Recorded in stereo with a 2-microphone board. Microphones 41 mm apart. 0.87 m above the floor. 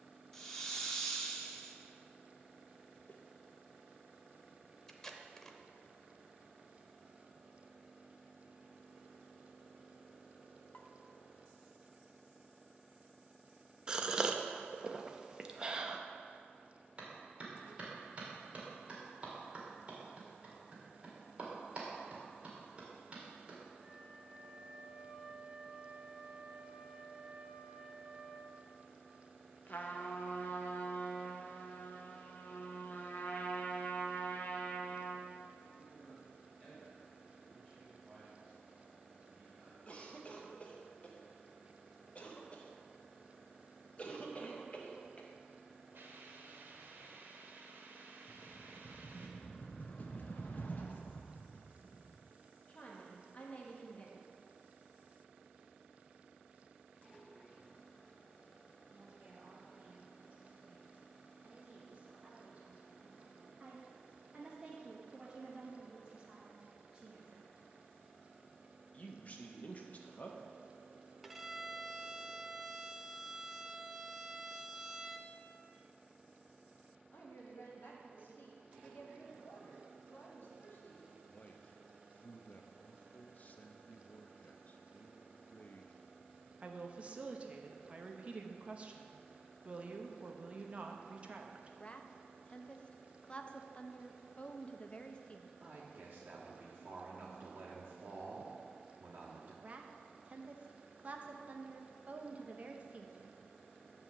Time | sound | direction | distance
0.3 | a hiss | 10° left (ahead or behind) | 1.0 m
3.1 | footsteps | 40° left (ahead or behind) | 1.1 m
4.9 | tape being pulled | 10° left (ahead or behind) | 0.7 m
10.7 | a pop | 35° left (ahead or behind) | 0.8 m
13.9 | a gasp | 20° right (ahead or behind) | 0.5 m
17.0 | a clap | 35° right (ahead or behind) | 2 m
23.8 | a flute | 20° right (ahead or behind) | 1.0 m
29.7 | a trumpet | 45° left (ahead or behind) | 0.9 m
35.8 | a man speaking | 15° right (ahead or behind) | 3 m
39.9 | a cough | 35° left (ahead or behind) | 1.1 m
45.9 | a hiss | 60° right (ahead or behind) | 1.3 m
48.3 | a rattle | 45° left (ahead or behind) | 0.7 m
52.7 | a woman speaking | 35° left (ahead or behind) | 1.4 m
58.9 | a woman speaking | 35° right (ahead or behind) | 1.9 m
63.6 | a woman speaking | 20° right (ahead or behind) | 1.0 m
68.9 | a man speaking | 35° left (ahead or behind) | 1.0 m
71.2 | a violin | 5° right (ahead or behind) | 0.5 m
77.1 | a woman speaking | 60° left (ahead or behind) | 1.7 m
81.3 | a man speaking | 40° left (ahead or behind) | 0.6 m
86.6 | a woman speaking | 30° right (ahead or behind) | 0.8 m
91.8 | a woman speaking | 30° left (ahead or behind) | 0.6 m
95.6 | a man speaking | 55° right (ahead or behind) | 1.5 m
99.6 | a woman speaking | 35° right (ahead or behind) | 0.7 m